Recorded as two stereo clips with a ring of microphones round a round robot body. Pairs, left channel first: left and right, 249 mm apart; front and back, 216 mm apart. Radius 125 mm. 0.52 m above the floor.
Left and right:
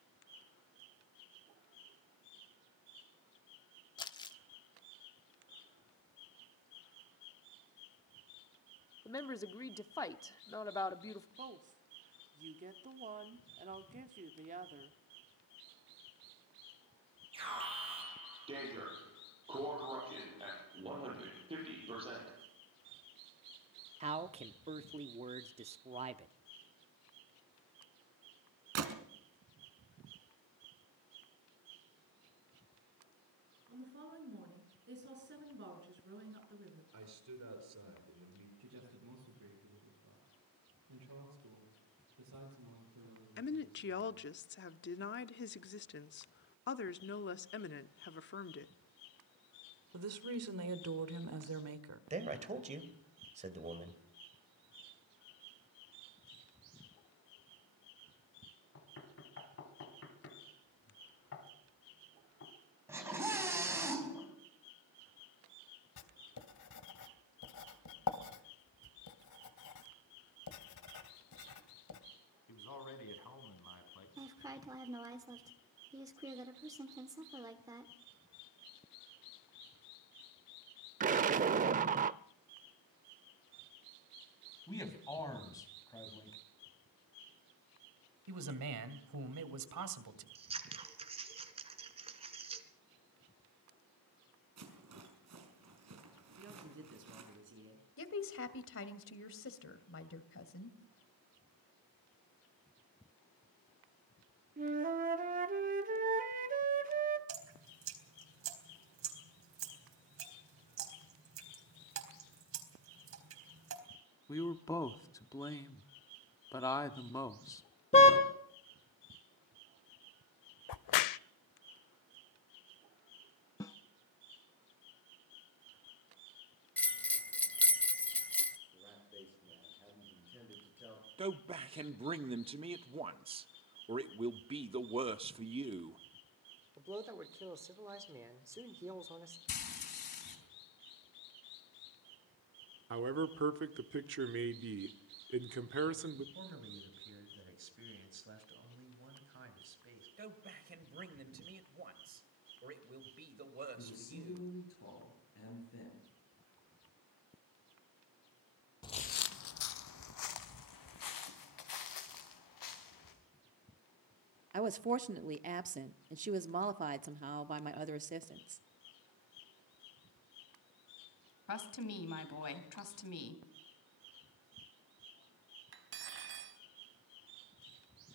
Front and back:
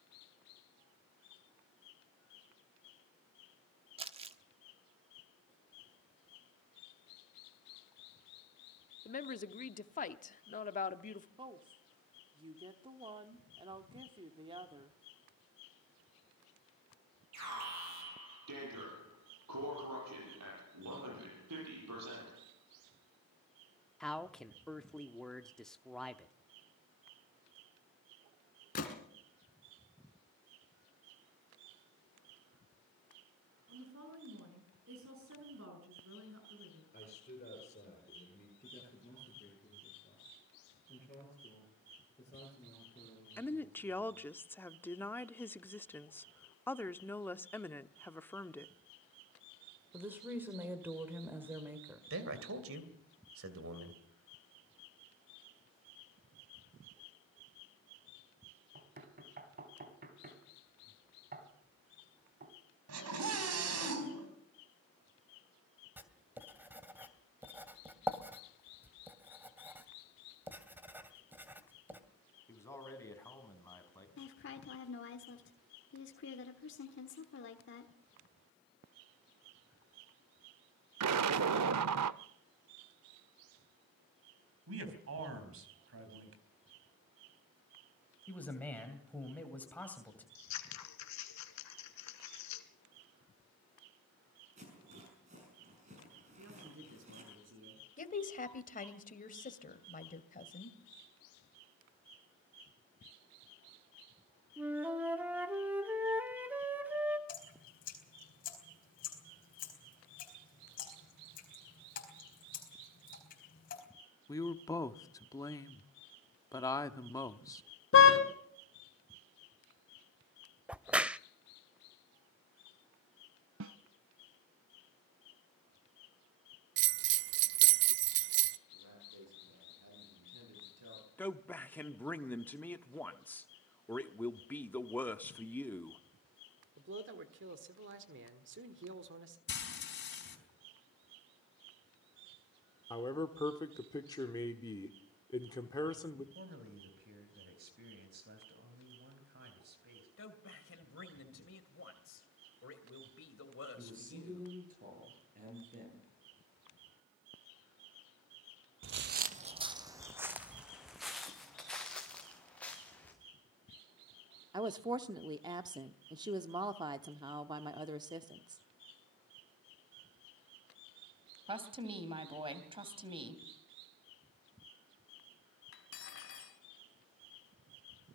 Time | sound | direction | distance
4.0 | crumpling | 145° left | 1.3 m
9.1 | a woman speaking | 20° left | 0.9 m
11.4 | a woman speaking | 125° right | 1.3 m
17.3 | an alarm | 160° right | 9.5 m
24.0 | a man speaking | 85° right | 0.6 m
28.8 | a gunshot | 60° right | 2 m
33.7 | a woman speaking | 140° right | 7 m
36.9 | a man speaking | 65° right | 7.5 m
38.6 | a man speaking | 80° right | 9.5 m
43.4 | a woman speaking | 75° left | 0.8 m
49.9 | a woman speaking | 100° right | 2.0 m
52.1 | a man speaking | 150° right | 2.5 m
58.8 | knocking | 130° left | 2.5 m
62.9 | a scream | 170° right | 5 m
66.0 | writing | 100° left | 2 m
72.5 | a man speaking | 75° left | 4.5 m
74.2 | a woman speaking | 15° right | 1.3 m
81.0 | an explosion | 150° right | 0.5 m
84.7 | a man speaking | 165° left | 4 m
88.3 | a man speaking | 85° right | 2.5 m
90.3 | scissors | 20° right | 1.6 m
94.6 | a rattle | 115° right | 5.5 m
96.4 | a man speaking | 135° right | 6 m
98.0 | a woman speaking | 50° left | 2.5 m
104.6 | a flute | 105° right | 1.5 m
107.3 | dripping | 55° right | 4 m
114.3 | a woman speaking | 40° left | 1.0 m
117.9 | a car horn | 25° left | 2.5 m
120.7 | a crack | 95° left | 0.5 m
123.6 | a snare drum | 165° left | 0.7 m
126.8 | a bell | 175° left | 0.5 m
128.7 | a man speaking | 175° right | 9 m
131.2 | a man speaking | 70° right | 0.7 m
136.8 | a man speaking | 165° right | 1.4 m
139.5 | frying | 40° left | 4 m
142.9 | a man speaking | 70° right | 0.9 m
146.3 | a man speaking | 130° right | 3.5 m
150.2 | a man speaking | 35° right | 2.5 m
153.8 | a man speaking | 125° left | 9 m
158.8 | footsteps | 165° left | 0.9 m
164.5 | a woman speaking | 120° right | 0.7 m
171.5 | a woman speaking | 115° left | 2.5 m
175.7 | cutlery clinking | 45° right | 2.5 m